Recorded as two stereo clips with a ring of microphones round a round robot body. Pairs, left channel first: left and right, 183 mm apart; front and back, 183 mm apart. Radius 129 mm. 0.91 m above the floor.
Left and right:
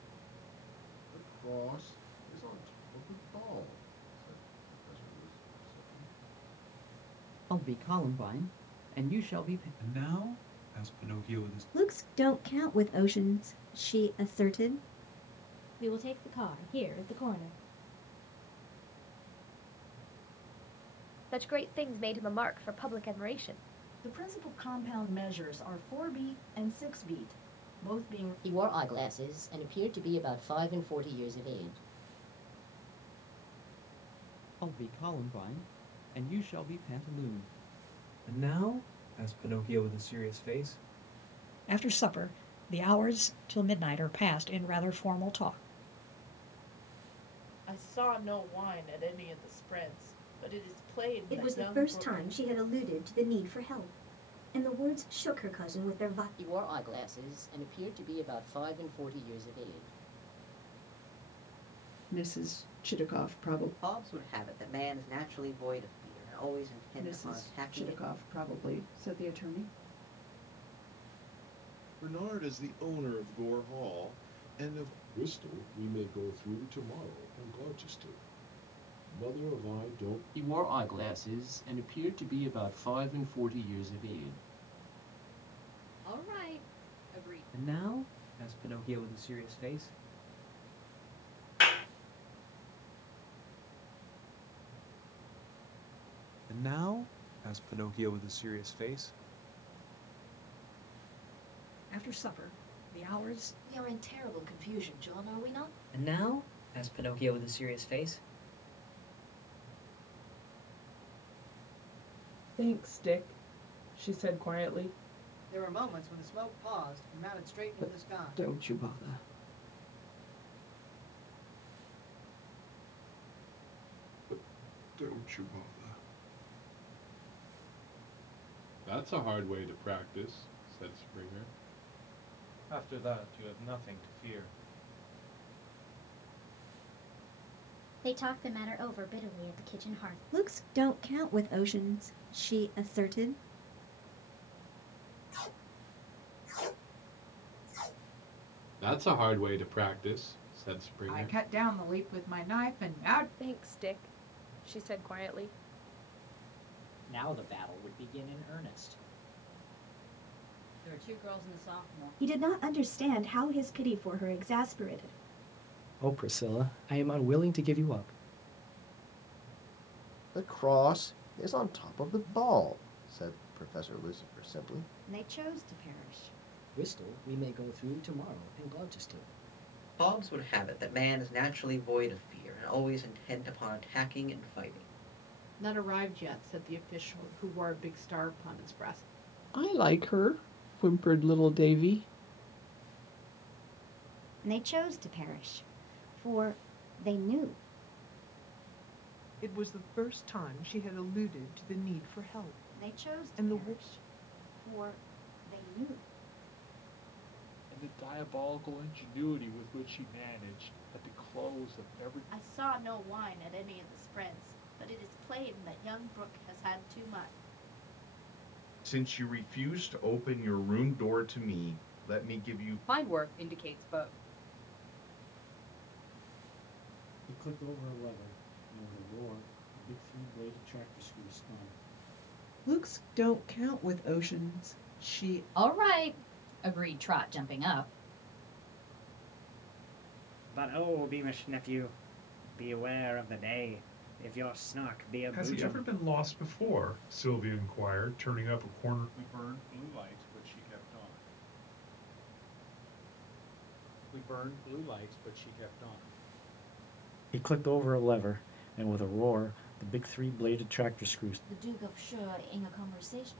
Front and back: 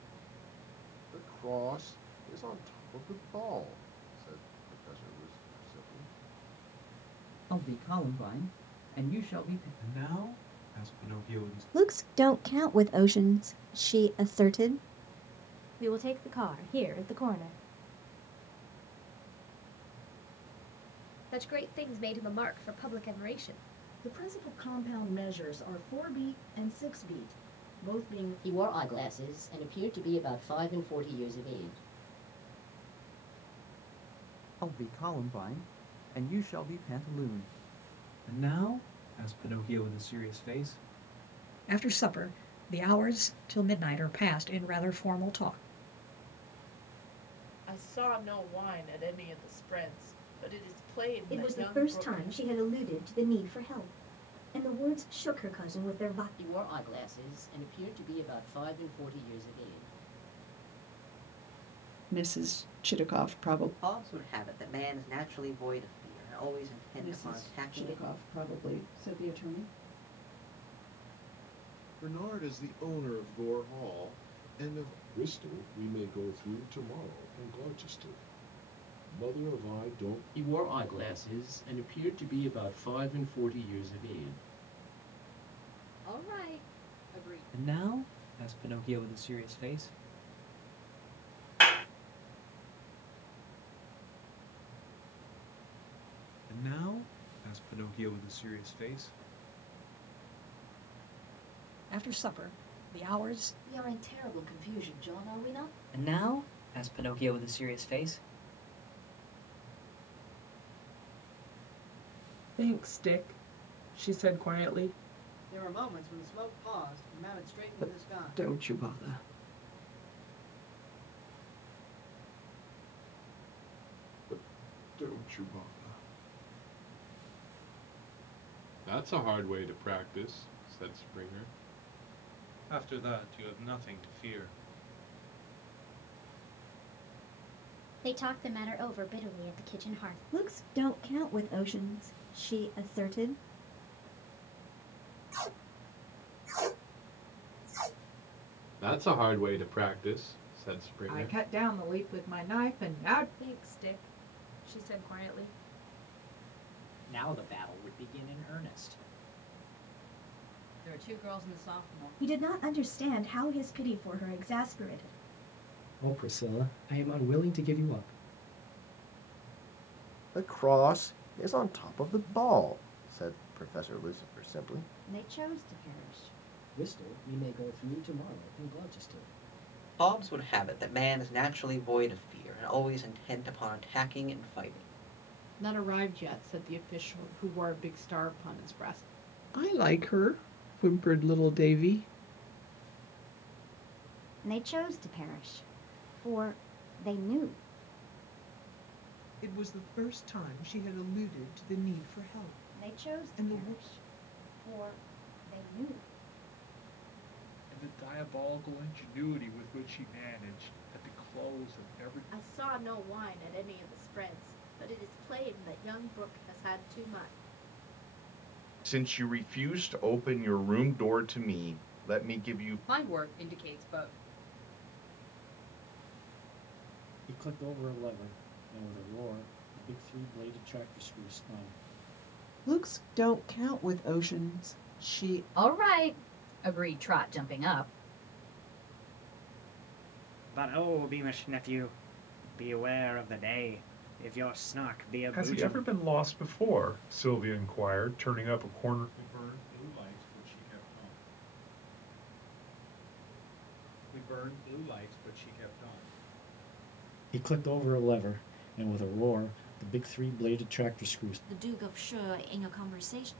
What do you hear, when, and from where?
1.1 s a man speaking: 105° left, 0.8 m
7.5 s a man speaking: 45° right, 0.8 m
9.8 s a man speaking: 55° right, 1.9 m
11.7 s a woman speaking: 110° left, 0.6 m
15.8 s a woman speaking: 110° left, 0.6 m
21.3 s a woman speaking: 10° left, 0.6 m
24.0 s a woman speaking: 10° left, 1.5 m
28.4 s a woman speaking: 50° right, 0.9 m
34.6 s a man speaking: 65° left, 0.5 m
38.3 s a man speaking: 20° right, 1.2 m
41.7 s a man speaking: 35° left, 0.7 m
47.7 s a woman speaking: 45° left, 1.4 m
51.3 s a woman speaking: 90° right, 1.1 m
56.4 s a woman speaking: 20° right, 1.1 m
62.1 s a woman speaking: 130° left, 0.8 m
63.8 s a man speaking: 130° right, 0.9 m
67.0 s a woman speaking: 55° right, 1.5 m
72.0 s a man speaking: 45° right, 1.5 m
75.1 s a man speaking: 135° right, 0.9 m
80.3 s a woman speaking: 25° right, 2.5 m
86.0 s a woman speaking: 45° right, 1.7 m
87.5 s a man speaking: 170° right, 0.6 m
91.6 s a clap: 80° left, 1.4 m
96.5 s a man speaking: 20° right, 0.5 m
101.9 s a man speaking: 120° left, 0.8 m
103.7 s a woman speaking: 80° right, 1.8 m
105.9 s a man speaking: 45° left, 1.3 m
112.6 s a woman speaking: 160° right, 0.8 m
115.5 s a man speaking: 60° right, 1.8 m
117.8 s a man speaking: 80° left, 0.7 m
124.3 s a man speaking: 70° right, 1.7 m
128.9 s a man speaking: 145° right, 0.5 m
132.7 s a man speaking: 165° right, 0.9 m
138.0 s a woman speaking: 135° right, 0.7 m
140.3 s a woman speaking: 80° right, 0.6 m
145.3 s tape being pulled: 105° left, 0.9 m
148.8 s a man speaking: 110° right, 1.0 m
151.1 s a woman speaking: 105° right, 1.4 m
153.4 s a woman speaking: 5° right, 0.9 m
157.1 s a man speaking: 40° left, 1.6 m
160.8 s a woman speaking: 135° right, 1.0 m
162.2 s a woman speaking: 45° right, 1.4 m
166.0 s a man speaking: straight ahead, 0.5 m
170.3 s a man speaking: 60° left, 0.5 m
175.1 s a woman speaking: 60° right, 1.0 m
176.7 s a man speaking: 55° right, 0.8 m
180.0 s a man speaking: 55° left, 1.4 m
185.6 s a woman speaking: 130° right, 0.9 m
189.5 s a woman speaking: 25° left, 0.5 m
194.4 s a woman speaking: 85° right, 0.5 m
199.4 s a woman speaking: 10° left, 0.9 m
202.8 s a woman speaking: 110° right, 1.0 m
207.7 s a man speaking: 25° left, 0.9 m
212.3 s a woman speaking: 40° right, 2 m
218.8 s a man speaking: 95° left, 1.1 m
222.9 s a woman speaking: 10° left, 1.1 m
227.3 s a man speaking: 130° left, 0.9 m
232.7 s a woman speaking: 65° left, 1.0 m
235.6 s a woman speaking: 30° right, 1.4 m
240.5 s a man speaking: 140° right, 0.5 m
245.3 s a man speaking: 80° left, 1.3 m
249.2 s a man speaking: 15° right, 1.8 m
254.1 s a man speaking: 20° left, 1.2 m
257.3 s a man speaking: 15° left, 0.7 m
261.5 s a woman speaking: 165° right, 0.8 m